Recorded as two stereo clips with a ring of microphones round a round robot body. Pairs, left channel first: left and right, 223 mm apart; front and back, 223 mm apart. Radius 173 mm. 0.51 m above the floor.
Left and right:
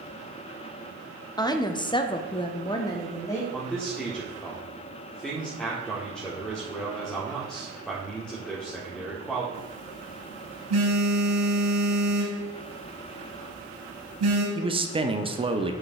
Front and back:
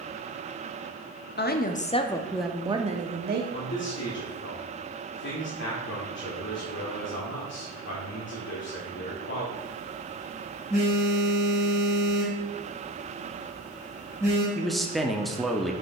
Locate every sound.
1.4 s a woman speaking: 20° left, 1.0 m; by 3.4 s 165° left, 1.0 m
3.5 s a man speaking: 5° left, 1.7 m
9.5 s a phone buzzing: 100° right, 2 m
14.6 s a man speaking: 90° right, 0.7 m